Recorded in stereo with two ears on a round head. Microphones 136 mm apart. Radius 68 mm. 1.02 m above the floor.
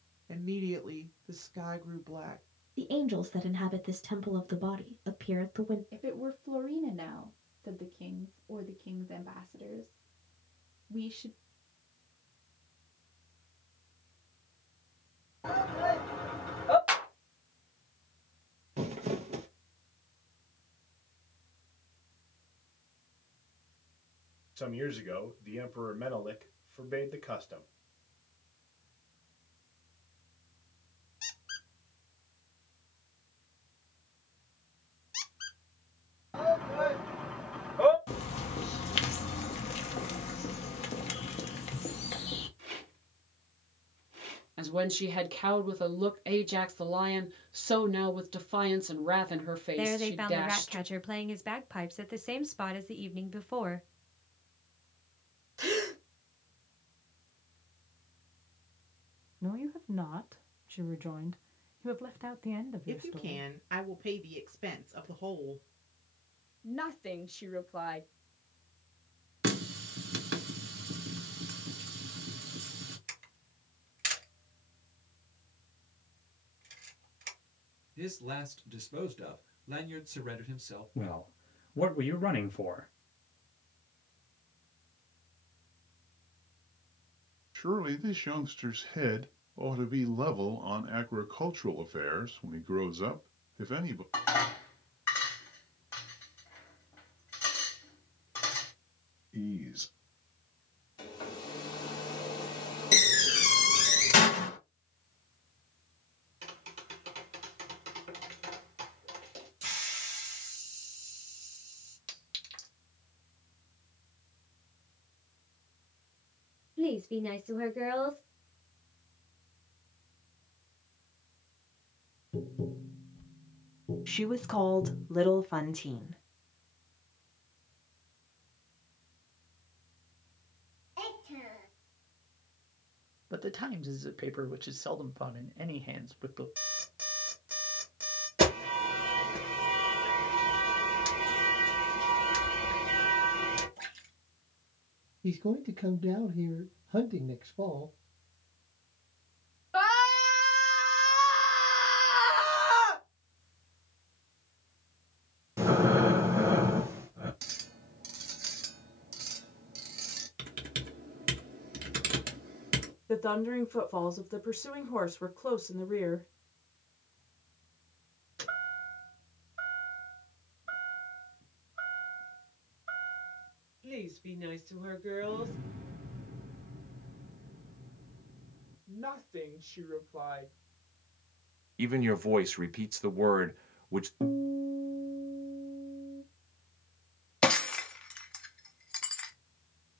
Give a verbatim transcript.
Immediately the sky grew black. The angels that inhabit this temple of the body appear at the window. "If it were Florina now," said the kings, or the king's ambassadors, "we should..." Some years ago, the Emperor Menelik forbade the custom. As when she had cowed with a look Ajax the lion, so now with defiance and wrath in her face there they she found dashed... the Ratcatcher playing his bagpipes at the same spot as the evening before. "No, you have not," she rejoined. "You have left out the end of your story." "If you can, I will pay the expense of the whole." "Nothing," she replied. His last disposed of, Lanyard surrendered himself. "Well, what were you running for?" "Surely this youngster's head ought to be level on agricultural affairs when he grows up, if anybody..." Ease. "Please be nice to her, girls." She was called Little Fantine. But the Times is a paper which is seldom found in any hands with the... "He's going to come down here hunting next fall." The thundering footfalls of the pursuing horse were close in the rear. "Please be nice to her, girls." "Nothing," she replied. Even your voice repeats the word which...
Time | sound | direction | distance
0.3 | a woman speaking | 25° right (ahead or behind) | 0.7 m
2.8 | a woman speaking | 45° right (ahead or behind) | 0.8 m
5.9 | a woman speaking | 40° right (ahead or behind) | 1.1 m
15.4 | a shout | 15° left (ahead or behind) | 1.4 m
16.9 | a clap | 10° right (ahead or behind) | 1.1 m
18.8 | crumpling | 45° right (ahead or behind) | 0.5 m
24.6 | a man speaking | 10° right (ahead or behind) | 1.0 m
31.2 | a squeak | 55° left (ahead or behind) | 0.6 m
36.3 | a shout | 5° right (ahead or behind) | 0.6 m
38.1 | a bird | 45° left (ahead or behind) | 0.7 m
42.6 | a rattle | 45° right (ahead or behind) | 1.6 m
44.6 | a woman speaking | 35° right (ahead or behind) | 0.7 m
49.8 | a woman speaking | 5° right (ahead or behind) | 0.5 m
55.6 | a gasp | 20° right (ahead or behind) | 1.0 m
59.4 | a woman speaking | 15° right (ahead or behind) | 0.5 m
62.9 | a woman speaking | 55° right (ahead or behind) | 0.6 m
66.6 | a woman speaking | centre (ahead or behind) | 0.5 m
69.4 | a running tap | 80° right | 0.7 m
73.1 | a camera shutter | 55° right (ahead or behind) | 1.6 m
78.0 | a man speaking | 55° right (ahead or behind) | 1.7 m
81.0 | a man speaking | 50° left (ahead or behind) | 0.7 m
87.5 | a man speaking | 30° right (ahead or behind) | 0.6 m
94.1 | dishes clattering | 15° left (ahead or behind) | 1.5 m
99.3 | a man speaking | 10° right (ahead or behind) | 1.0 m
101.0 | a hair dryer | 30° left (ahead or behind) | 1.2 m
102.9 | a door slam | 50° left (ahead or behind) | 1.0 m
106.4 | tapping | 45° right (ahead or behind) | 1.5 m
109.6 | a hiss | 50° right (ahead or behind) | 1.2 m
112.1 | a clink | 30° right (ahead or behind) | 1.3 m
116.8 | a woman speaking | 10° right (ahead or behind) | 0.7 m
122.3 | tapping | 35° left (ahead or behind) | 0.9 m
124.1 | a woman speaking | 5° left (ahead or behind) | 0.7 m
131.0 | a child speaking | 45° right (ahead or behind) | 1.5 m
133.3 | a man speaking | 30° right (ahead or behind) | 0.6 m
136.6 | an alarm clock | 10° right (ahead or behind) | 1.2 m
138.4 | an alarm | 35° right (ahead or behind) | 1.6 m
143.8 | a splash | 60° right (ahead or behind) | 1.4 m
145.2 | a man speaking | 35° right (ahead or behind) | 0.7 m
149.7 | a shout | 5° left (ahead or behind) | 1.4 m
155.6 | breathing | 15° right (ahead or behind) | 0.6 m
157.4 | a clink | 70° right (ahead or behind) | 0.7 m
160.4 | typing on a keyboard | 65° right (ahead or behind) | 0.9 m
163.1 | a woman speaking | 15° left (ahead or behind) | 0.8 m
168.4 | a chime | 80° right | 0.8 m
173.8 | a woman speaking | 45° right (ahead or behind) | 1.6 m
175.2 | an explosion | 55° right (ahead or behind) | 0.8 m
178.9 | a woman speaking | 25° right (ahead or behind) | 1.1 m
181.8 | a man speaking | 65° right (ahead or behind) | 0.5 m
184.2 | a guitar | 30° right (ahead or behind) | 0.7 m
187.4 | breaking glass | 5° left (ahead or behind) | 0.5 m